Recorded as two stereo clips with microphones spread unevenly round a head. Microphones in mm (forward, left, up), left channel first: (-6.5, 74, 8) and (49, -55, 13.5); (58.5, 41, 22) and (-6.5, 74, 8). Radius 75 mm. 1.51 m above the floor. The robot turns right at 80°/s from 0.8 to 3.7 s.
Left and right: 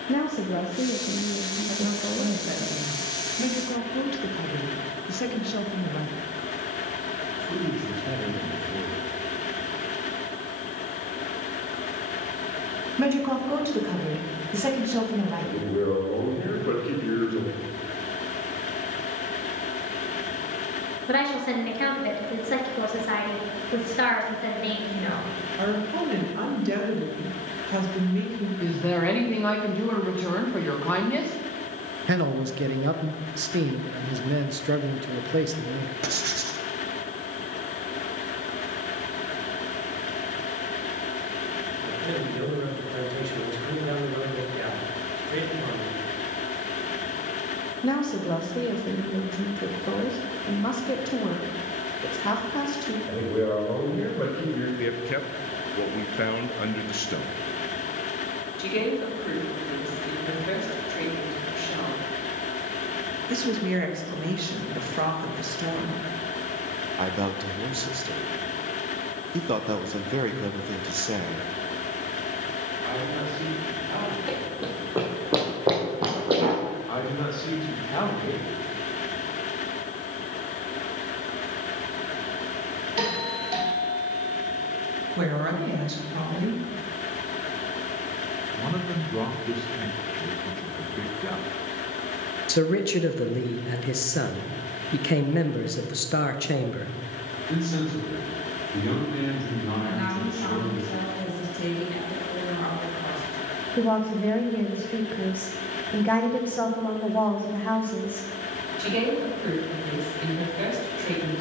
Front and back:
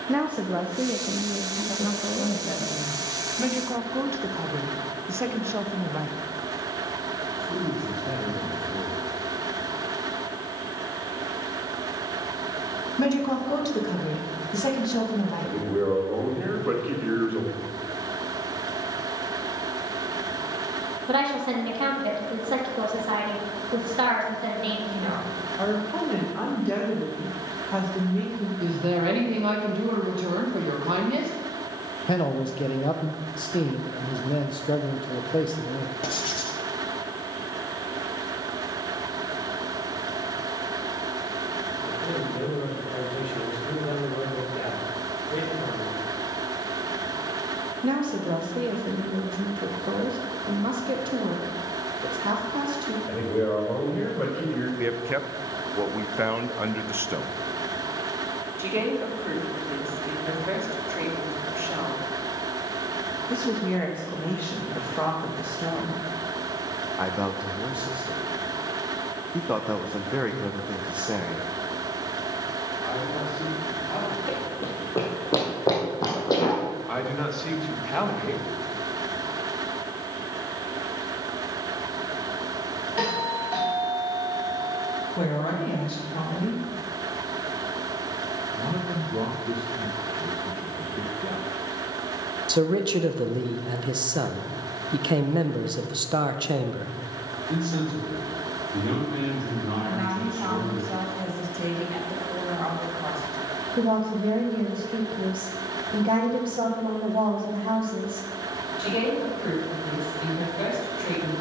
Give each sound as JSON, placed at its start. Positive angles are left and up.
{"t": 0.1, "sound": "a woman speaking", "azimuth_deg": 80, "distance_m": 0.8}
{"t": 1.7, "sound": "a woman speaking", "azimuth_deg": -110, "distance_m": 1.3}
{"t": 3.4, "sound": "a woman speaking", "azimuth_deg": 75, "distance_m": 1.0}
{"t": 7.4, "sound": "a man speaking", "azimuth_deg": -130, "distance_m": 2.0}
{"t": 13.0, "sound": "a woman speaking", "azimuth_deg": 5, "distance_m": 2.0}
{"t": 15.4, "sound": "a man speaking", "azimuth_deg": 90, "distance_m": 2.5}
{"t": 21.1, "sound": "a woman speaking", "azimuth_deg": 150, "distance_m": 2.0}
{"t": 25.6, "sound": "a woman speaking", "azimuth_deg": -105, "distance_m": 1.8}
{"t": 28.6, "sound": "a woman speaking", "azimuth_deg": -165, "distance_m": 1.6}
{"t": 32.1, "sound": "a man speaking", "azimuth_deg": -70, "distance_m": 0.8}
{"t": 36.0, "sound": "writing", "azimuth_deg": -55, "distance_m": 0.7}
{"t": 41.8, "sound": "a man speaking", "azimuth_deg": -80, "distance_m": 1.8}
{"t": 47.8, "sound": "a woman speaking", "azimuth_deg": 180, "distance_m": 1.3}
{"t": 53.1, "sound": "a man speaking", "azimuth_deg": 40, "distance_m": 5.0}
{"t": 54.8, "sound": "a man speaking", "azimuth_deg": 95, "distance_m": 0.7}
{"t": 58.6, "sound": "a woman speaking", "azimuth_deg": 100, "distance_m": 3.0}
{"t": 63.3, "sound": "a woman speaking", "azimuth_deg": -100, "distance_m": 1.5}
{"t": 67.0, "sound": "a man speaking", "azimuth_deg": -120, "distance_m": 0.7}
{"t": 72.8, "sound": "a man speaking", "azimuth_deg": -85, "distance_m": 4.5}
{"t": 74.3, "sound": "running footsteps", "azimuth_deg": 20, "distance_m": 2.5}
{"t": 76.9, "sound": "a man speaking", "azimuth_deg": 55, "distance_m": 2.0}
{"t": 83.0, "sound": "a doorbell", "azimuth_deg": -125, "distance_m": 2.0}
{"t": 85.2, "sound": "a woman speaking", "azimuth_deg": -70, "distance_m": 2.5}
{"t": 88.6, "sound": "a man speaking", "azimuth_deg": -160, "distance_m": 1.1}
{"t": 92.5, "sound": "a man speaking", "azimuth_deg": 140, "distance_m": 0.8}
{"t": 97.5, "sound": "a man speaking", "azimuth_deg": 170, "distance_m": 2.5}
{"t": 99.8, "sound": "a woman speaking", "azimuth_deg": 105, "distance_m": 3.5}
{"t": 103.8, "sound": "a woman speaking", "azimuth_deg": -165, "distance_m": 1.2}
{"t": 108.8, "sound": "a woman speaking", "azimuth_deg": -35, "distance_m": 6.0}